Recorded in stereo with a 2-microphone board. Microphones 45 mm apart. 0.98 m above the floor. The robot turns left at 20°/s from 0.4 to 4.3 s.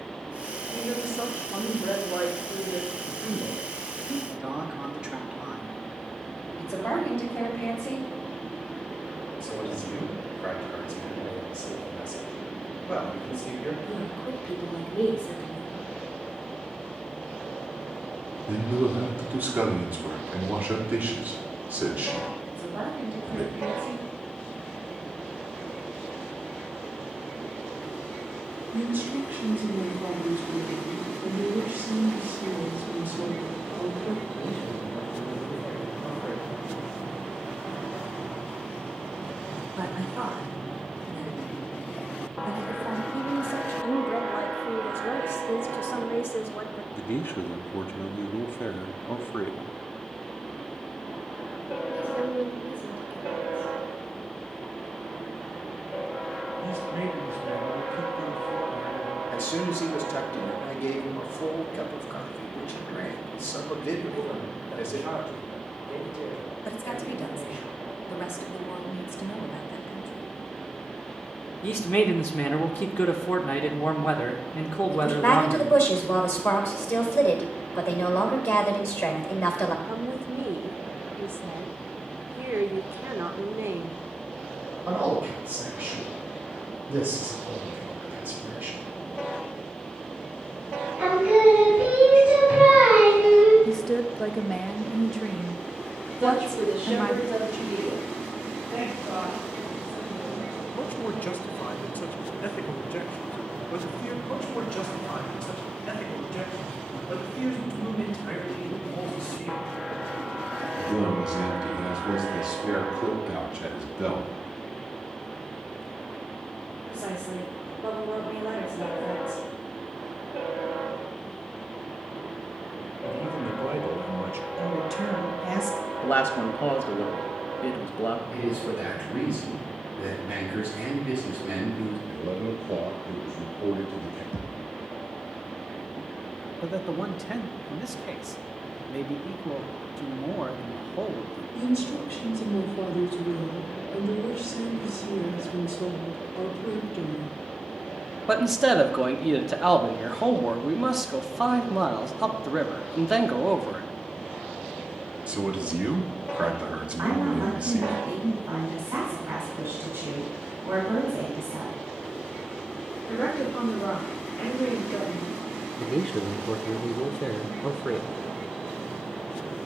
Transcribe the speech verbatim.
And there's a soft, unbred white fluted symbol. Dog on the trap line. It's a bargain, declared Patsy. So what does you, cried the guardsman, with a simple message? Well, you can see here. Well, quick people like me, certainly. Then we will have to do scullion's work and wash up dishes, said she. It's a bargain, declared Patsy. The instructions in my father's will, under which some of the seals and so forth, are perfect. But I thought that I could find even such inbred-like food as rice is to some races what the... The geishas, unfortunately, no fair or free. These cravings now will keep them forward. As soon as he was tucked in, I gave him a full cup of coffee, which he drank with some avidity. I said, but it's got to be done, Sam. The rest of the world needs to know about that country. Yeast made in this manner will keep good a fortnight in warm weather, in cold weather back longer. Into the bushes while the sparks still flitted, but they no longer gathered in strength enough to light. Come with me, he said. Here you cannot remain. On all accounts, actually, this is a holy conspiration. I'm gonna be surprised. He stood like a man in a dream. That's for the shepherds of Judea. Thank God. Much more justified than such ethical rejections. Was the fear much more justified than such ethical rejections? But the fears which move entirely in the walls of steel. One was empty, as was the spare coat pouch at his belt. Precisely. Bubba wrote me letters about that. Even the Bible and much. In return, ask. The last one paused a little. It was blunt. It is for that reason that bankers and businessmen who... eleven o'clock, it was reported to the king. But that the one-tenth, in this case, may be equal to more than the whole. The instructions in my father's will, under which Sandy Seer has been sold, are peremptory. But instead of going either to Albany or homeward, we must go five miles up the river, and then go over it. So it is you? Cried the herdsman. I'm not lucky enough to even find a sassafras bush to chew, or a bird's egg to sell. Directed upon the rock, angry and threatening. The geishas, unfortunately, were fair or free.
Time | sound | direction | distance
0.7 | a woman speaking | 95° left | 1.9 m
2.9 | a man speaking | 15° right (ahead or behind) | 4.5 m
4.3 | a man speaking | 20° right (ahead or behind) | 1.5 m
6.6 | a woman speaking | 60° left (ahead or behind) | 2 m
9.4 | a man speaking | 30° left (ahead or behind) | 2.5 m
13.8 | a woman speaking | 35° left (ahead or behind) | 2 m
18.5 | a man speaking | 35° right (ahead or behind) | 2 m
22.4 | a woman speaking | 30° right (ahead or behind) | 4.5 m
28.7 | a woman speaking | 45° right (ahead or behind) | 2.5 m
34.2 | a man speaking | 40° left (ahead or behind) | 3 m
39.8 | a woman speaking | 50° right (ahead or behind) | 1.3 m
43.1 | a woman speaking | 50° left (ahead or behind) | 1.0 m
46.9 | a man speaking | 50° left (ahead or behind) | 0.6 m
51.9 | a woman speaking | 45° right (ahead or behind) | 0.7 m
56.6 | a man speaking | 80° right | 1.3 m
59.3 | a man speaking | 55° left (ahead or behind) | 1.4 m
64.0 | a man speaking | 20° right (ahead or behind) | 3 m
66.6 | a woman speaking | 55° left (ahead or behind) | 1.2 m
71.6 | a man speaking | 50° left (ahead or behind) | 0.8 m
74.9 | a woman speaking | 65° left (ahead or behind) | 1.6 m
79.8 | a woman speaking | 60° right (ahead or behind) | 0.6 m
84.8 | a man speaking | 35° right (ahead or behind) | 4.5 m
91.0 | singing | 25° right (ahead or behind) | 2.5 m
93.7 | a woman speaking | 10° left (ahead or behind) | 0.7 m
96.2 | a woman speaking | 25° right (ahead or behind) | 4 m
98.7 | a woman speaking | 25° right (ahead or behind) | 4.5 m
100.7 | a man speaking | 40° left (ahead or behind) | 0.7 m
104.3 | a man speaking | 25° left (ahead or behind) | 2.5 m
110.8 | a man speaking | 15° right (ahead or behind) | 2 m
116.9 | a woman speaking | 40° right (ahead or behind) | 2 m
123.0 | a man speaking | 65° right (ahead or behind) | 1.0 m
124.6 | a woman speaking | 5° left (ahead or behind) | 1.4 m
126.0 | a woman speaking | 50° left (ahead or behind) | 1.1 m
128.3 | a man speaking | 35° right (ahead or behind) | 4.5 m
132.1 | a man speaking | 75° right (ahead or behind) | 1.1 m
134.3 | a thud | 70° right (ahead or behind) | 2.5 m
136.6 | a man speaking | centre (ahead or behind) | 0.6 m
141.5 | a woman speaking | 65° left (ahead or behind) | 1.8 m
148.3 | a man speaking | 5° right (ahead or behind) | 0.6 m
155.3 | a man speaking | 25° right (ahead or behind) | 1.1 m
157.0 | a woman speaking | 65° right (ahead or behind) | 2.5 m
163.1 | a woman speaking | 60° left (ahead or behind) | 1.8 m
165.8 | a man speaking | 10° left (ahead or behind) | 0.5 m